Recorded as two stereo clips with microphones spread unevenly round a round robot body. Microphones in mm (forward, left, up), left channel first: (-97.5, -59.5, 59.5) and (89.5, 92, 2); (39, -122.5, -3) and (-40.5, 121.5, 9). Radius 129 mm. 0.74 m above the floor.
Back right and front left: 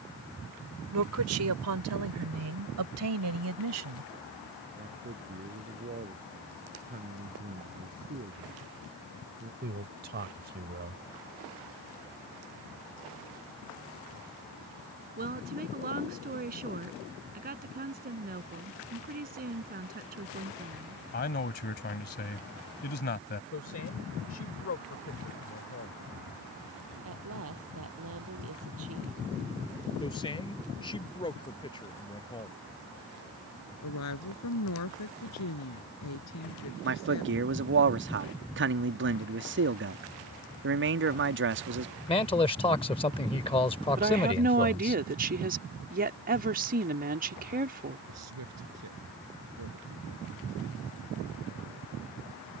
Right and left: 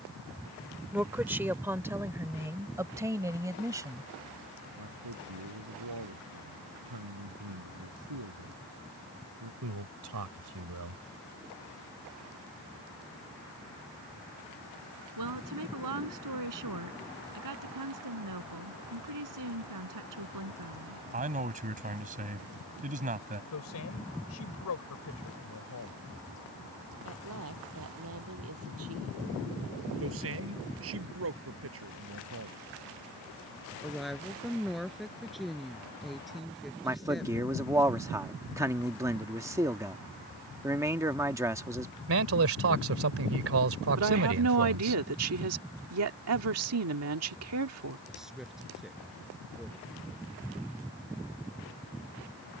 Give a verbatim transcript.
Nor could she, upon telling her name, obtain any admission. We will talk, if you will. Well, to make a long story short, I got to Constantinople and pretty soon found touch with one friend. I know what you were trying to say. It is not that. Roseanne, she broke her picture and went home. At last, that landing is achieved. Roseanne, she broke her picture and went home. Arrival from Norfolk, Virginia, eighteen fifty-seven. My footgear was of walrus hide, cunningly blended with seal gum. The remainder of my dress was as... Mantelish talks of something he calls proximity influence. But I have no idea that she has yet ever seen a man she cared for. Swift tip.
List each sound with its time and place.
0.9 s a woman speaking: 25° left; by 4.1 s 30° left
4.8 s a man speaking: 95° left
9.6 s a man speaking: 85° left
15.2 s a woman speaking: 95° left
21.1 s a man speaking: 170° left
23.5 s a man speaking: 100° right
27.1 s a woman speaking: 70° left
30.0 s a man speaking: 150° left
33.8 s a woman speaking: 160° right
36.8 s a man speaking: 30° left
42.1 s a man speaking: 145° left
44.0 s a woman speaking: 85° left
48.1 s a man speaking: 20° left